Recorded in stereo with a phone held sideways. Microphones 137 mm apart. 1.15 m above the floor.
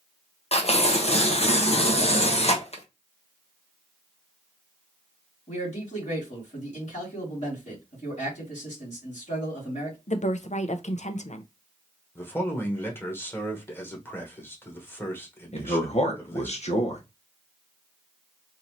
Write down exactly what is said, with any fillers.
We are deeply grateful for the incalculable benefit of your active assistance in the struggle of America. The birthright of contentment. The following letter served as a preface to the first edition. In her heart was joy.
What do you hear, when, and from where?
0.5 s tearing paper: 50° left (ahead or behind), 1.0 m
5.5 s a man speaking: 60° left (ahead or behind), 2.5 m
10.1 s a woman speaking: 60° left (ahead or behind), 0.6 m
12.2 s a man speaking: 15° left (ahead or behind), 1.5 m
15.5 s a man speaking: 55° left (ahead or behind), 1.2 m